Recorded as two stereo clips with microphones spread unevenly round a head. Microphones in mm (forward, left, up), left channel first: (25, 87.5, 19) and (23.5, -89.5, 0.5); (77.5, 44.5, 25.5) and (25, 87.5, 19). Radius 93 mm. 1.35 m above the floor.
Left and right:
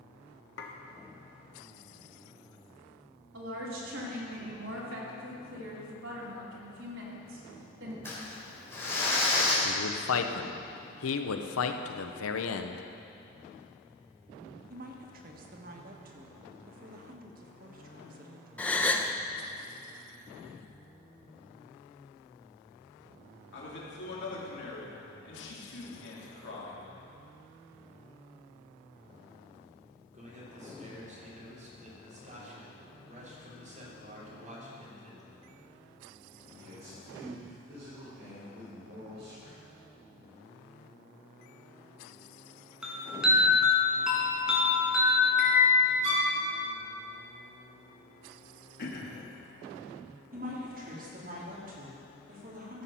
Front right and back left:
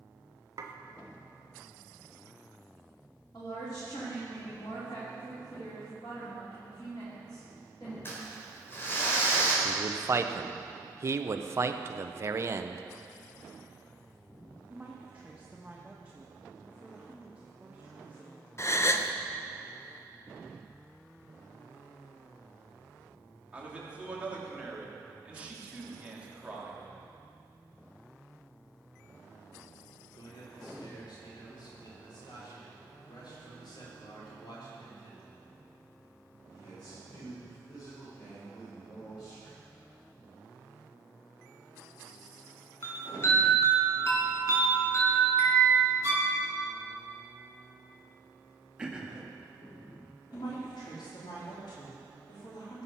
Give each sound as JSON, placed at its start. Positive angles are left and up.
{"t": 0.6, "sound": "dishes clattering", "azimuth_deg": 115, "distance_m": 1.3}
{"t": 3.3, "sound": "a woman speaking", "azimuth_deg": -95, "distance_m": 3.0}
{"t": 8.1, "sound": "crumpling", "azimuth_deg": 15, "distance_m": 4.0}
{"t": 9.6, "sound": "a man speaking", "azimuth_deg": 95, "distance_m": 0.9}
{"t": 14.7, "sound": "a woman speaking", "azimuth_deg": -135, "distance_m": 1.2}
{"t": 18.6, "sound": "a gasp", "azimuth_deg": 10, "distance_m": 0.8}
{"t": 23.5, "sound": "a man speaking", "azimuth_deg": 70, "distance_m": 3.0}
{"t": 30.1, "sound": "a man speaking", "azimuth_deg": -40, "distance_m": 3.5}
{"t": 36.5, "sound": "a man speaking", "azimuth_deg": -65, "distance_m": 4.5}
{"t": 42.8, "sound": "a chime", "azimuth_deg": -5, "distance_m": 3.0}
{"t": 46.0, "sound": "a violin", "azimuth_deg": 90, "distance_m": 4.5}
{"t": 48.8, "sound": "throat clearing", "azimuth_deg": 60, "distance_m": 1.5}
{"t": 50.3, "sound": "a woman speaking", "azimuth_deg": -55, "distance_m": 3.5}